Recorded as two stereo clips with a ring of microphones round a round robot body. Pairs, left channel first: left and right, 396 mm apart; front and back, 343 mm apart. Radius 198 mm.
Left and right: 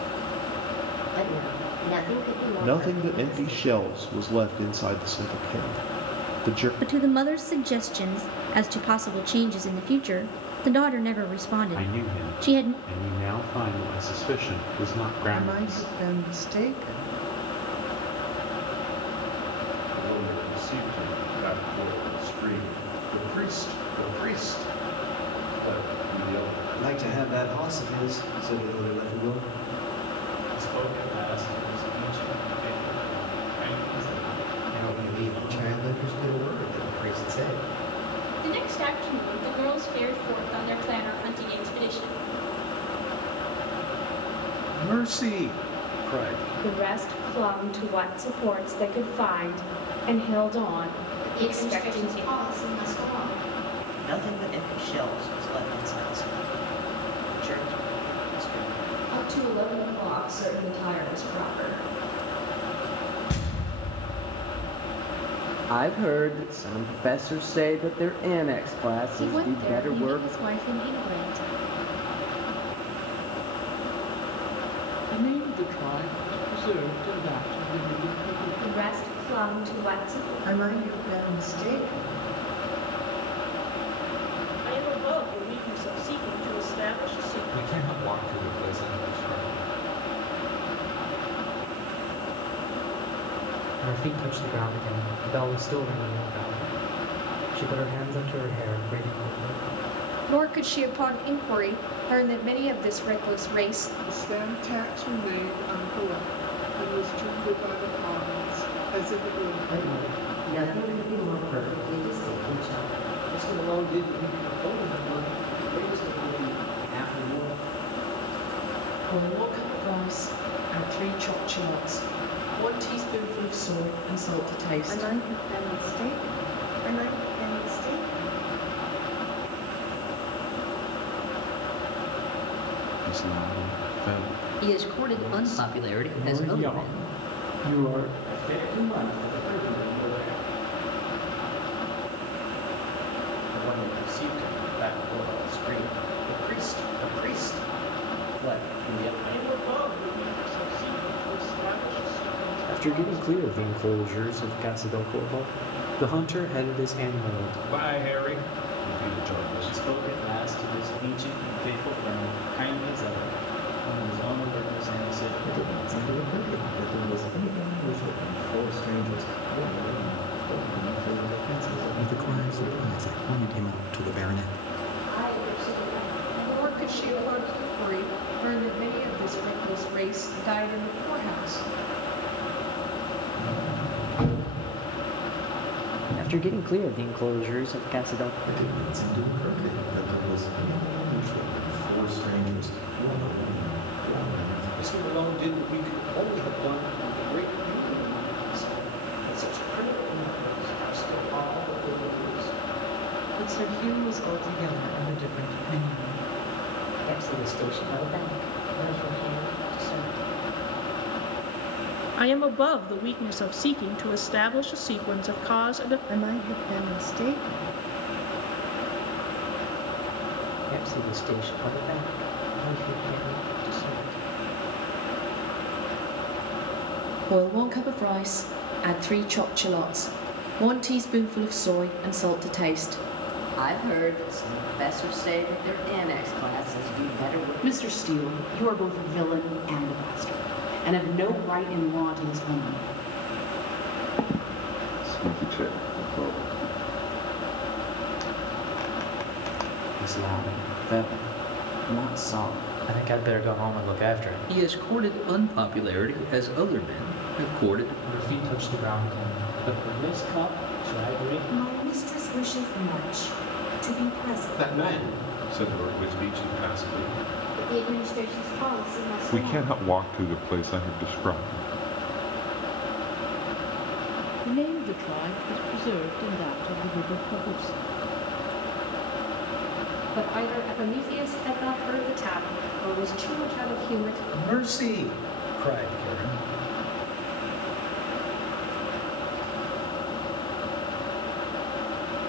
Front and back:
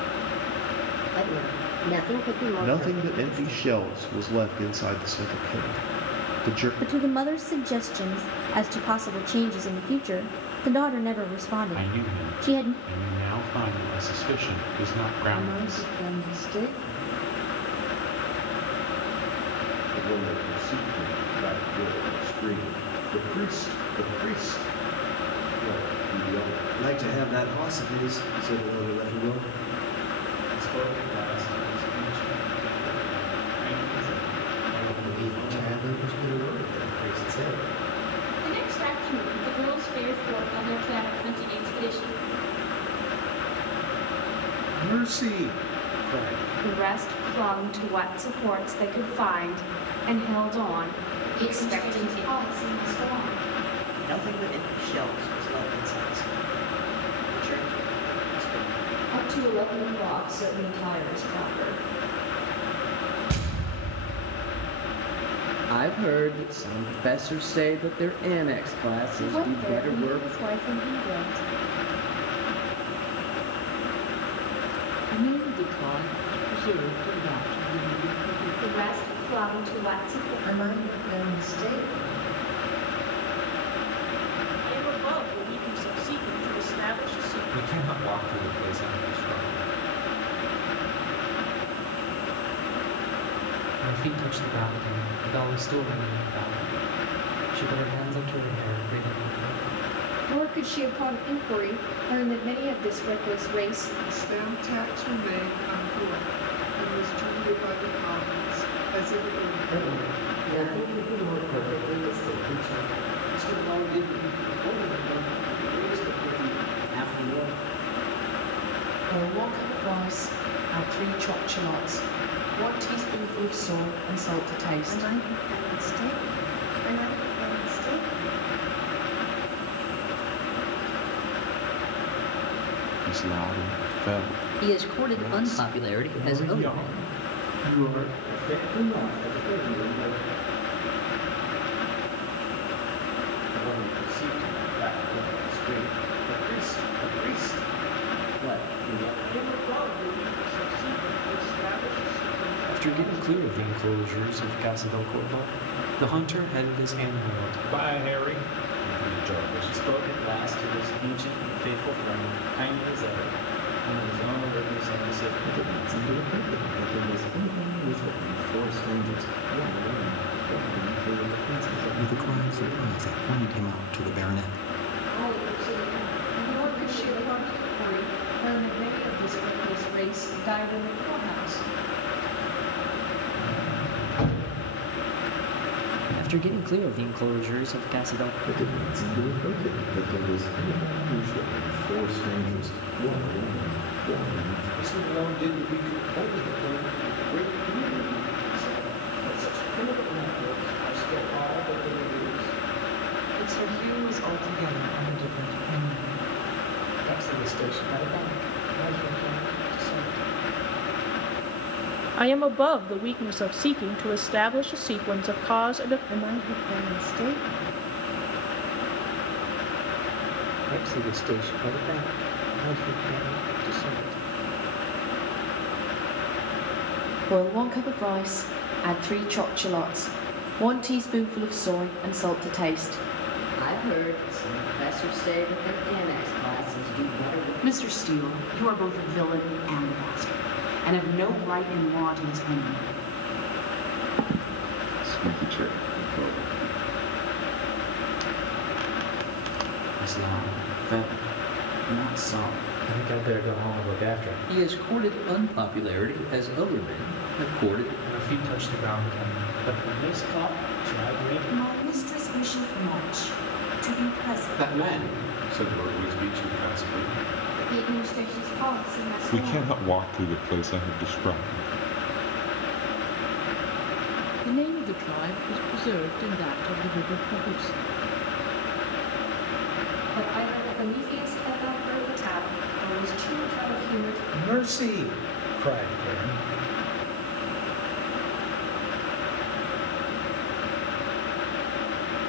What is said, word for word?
But no, nothing could be more Nothing but empty shelves was left inside the center cave. The jer- but to the mother's suggestions as to possible changes in the future, the daughter never responded. I knew him. She had, and you now find that my suspicion is not groundless. I might have been mistaken. The woman in the secret back door screamed, "The priest! The priest!" I'd like to have that horse of his, said the Lord of Will. He spoke at last of his ancient I don't believe in Chandler was good word, the priest said. The next afternoon, the girls fared forth on their planner hunting expedition. Mercy! Cried. The rest clung to what supports they could find and held on, expecting the policy must go on. Nothing but empty shelves was left inside the center cave. The germs were quick to exterminate. Up to eleven o'clock, certain attire is proper. I've heard that some professors say that their annex classes do better work. His wife in England. The name of the tribe was preserved in that of the river cutting. The rest clung to what support. I might have been mistaken. I am above the weakness of seeking to establish a secret. We cannot walk through the place undistracted. When her feet touched the ground again, the bell was still ringing in the valley. She put her hands up to her hair, ready to look up. Nor could she upon inquiry learn that many of this reckless race... The stamp tax remained uncollected and was treated by the colonists as if it were... But no, nothing could be more perfectly deceived each other. Mister Malone didn't think Napoleon won with the greatest ability after war. Well, what kind of rice? Add three chopped shallots. One teaspoonful of salt and salt to taste. I might have been mistaken. I might have been mistaken. He's loud and felt. He has courted unpopularity as other men. You are expect too much as a prisoner in Bojack. The woman received him back door with a scream. The priest! The priest! Fled through the... I am above the weakness of seeking to establish a secret. After getting clear of the enclosures of Casa del Corvo, the hunter headed his animal out. Bye, Harry, repeated Jarvis. He spoke at last to his ancient and faithful friend, kindly as ever, and with his own alertness and decision. It did not seem to occur to him that there was anything unusual in four strangers, one alone, boldly clearing the fences of... With a cry of surprise, I pointed him out to the baronet. I actually am. Nor could she upon inquiry learn that many of this reckless race died in the poorhouse. After getting clear of the enclosures of Casa del Corvo, it did not seem to occur to him that there was anything unusual in four strangers, one alone, boldly. Mister Malone did what we could only have done with a great deal of you, he said. But such criminal impulse are still honorable thing to lose. But Sir Hugh was altogether of a different opinion. Exit is stationed by the bank. Was your plan to serve? I am above the weakness of seeking to establish a sequence of cause and effect. I might have been mistaken. Exit is stationed by the bank. Was your plan to serve? Boil one cup of rice. Add three chopped shallots. One teaspoonful of soy and salt to taste. I've heard some professors say that their annex classes do better work. Mister Steele, you are both a villain and a bastard, and have no right in law to this woman. Smoky chair, no problem. He's loud, felt, not soft. I think I'd better go home and look after him. He has courted unpopularity as other men have courted. When her feet touched the ground again, the, the next cup, shall I drink? My mistress wishes much to be present. That man, said Lord Wisbeach impassively. But the administration's policy must... We cannot walk through the place I have described. The name of the tribe was preserved in that of the river Cabusa. But either Epimetheus had not heard the tap, or was too much out of humor to... Mercy! Cried Karen.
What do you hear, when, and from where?
1.1 s a woman speaking: 35° left, 2.0 m; by 3.6 s 145° left, 2 m
2.6 s a man speaking: 150° right, 0.7 m
6.8 s a woman speaking: 110° right, 0.6 m
11.7 s a man speaking: 170° left, 1.1 m
15.3 s a woman speaking: 105° right, 0.9 m
19.9 s a man speaking: 80° right, 4 m
26.7 s a man speaking: 45° left, 2 m
30.5 s a man speaking: 95° right, 6 m
34.7 s a man speaking: 135° right, 3.5 m
38.4 s a woman speaking: 115° right, 3 m
44.7 s a man speaking: 175° right, 1.1 m
46.6 s a woman speaking: 165° left, 2.5 m
51.2 s a woman speaking: 135° right, 7 m
54.0 s a man speaking: straight behind, 4.5 m
59.1 s a woman speaking: 140° right, 3.5 m
63.3 s an explosion: 150° left, 0.6 m
65.7 s a woman speaking: 170° right, 0.6 m
69.2 s a woman speaking: 105° right, 1.0 m
75.1 s a woman speaking: 35° left, 1.5 m
78.6 s a woman speaking: 155° right, 6 m
80.5 s a woman speaking: 140° right, 5 m
84.6 s a woman speaking: 165° left, 2.5 m
87.5 s a man speaking: 150° left, 2.5 m
93.8 s a man speaking: 175° right, 1.7 m
100.3 s a woman speaking: 110° right, 1.1 m
104.1 s a woman speaking: 160° right, 1.4 m
109.7 s a woman speaking: 145° right, 5 m
113.3 s a man speaking: 175° right, 5.5 m
119.1 s a woman speaking: 150° left, 3 m
124.9 s a woman speaking: 5° left, 1.5 m
126.8 s a woman speaking: 155° right, 2.5 m
133.1 s a man speaking: 90° left, 0.7 m
134.6 s a man speaking: 40° left, 1.2 m
136.2 s a woman speaking: 160° right, 1.3 m
138.2 s a man speaking: 110° right, 5 m
143.5 s a man speaking: 85° right, 4 m
149.2 s a woman speaking: 135° right, 3.5 m
152.7 s a man speaking: 170° left, 1.2 m
157.7 s a man speaking: 110° left, 2.5 m
159.7 s a man speaking: 170° left, 4 m
165.4 s a man speaking: 160° left, 5 m
172.0 s a man speaking: 35° left, 1.2 m
175.1 s a woman speaking: 115° right, 6.5 m
176.5 s a woman speaking: 45° right, 2.5 m
183.4 s a sliding door: 5° left, 2 m
186.2 s a man speaking: 175° left, 0.7 m
188.5 s a man speaking: 90° right, 5 m
194.8 s a man speaking: 90° right, 2.5 m
197.6 s a man speaking: 95° right, 6 m
203.4 s a woman speaking: 155° left, 2.5 m
207.1 s a woman speaking: 30° left, 2 m
212.2 s a woman speaking: 95° left, 0.7 m
216.1 s a woman speaking: 130° right, 0.6 m
220.7 s a woman speaking: 120° left, 1.4 m
227.3 s a woman speaking: 100° right, 1.0 m
233.6 s a woman speaking: 55° right, 1.7 m
237.6 s a woman speaking: 20° left, 1.8 m
244.2 s a squeak: 170° left, 0.7 m
250.0 s a man speaking: 170° left, 1.2 m
252.9 s a man speaking: 120° right, 1.2 m
254.5 s a man speaking: 135° right, 1.0 m
258.1 s a man speaking: 170° right, 4 m
259.8 s a man speaking: 35° right, 2 m
261.5 s a woman speaking: 30° left, 2.5 m
264.6 s a man speaking: 165° left, 5.5 m
267.6 s a woman speaking: 175° right, 2 m
269.3 s a man speaking: 15° left, 0.6 m
274.4 s a woman speaking: 35° left, 0.7 m
280.1 s a woman speaking: straight behind, 5 m
284.3 s a man speaking: 110° left, 3 m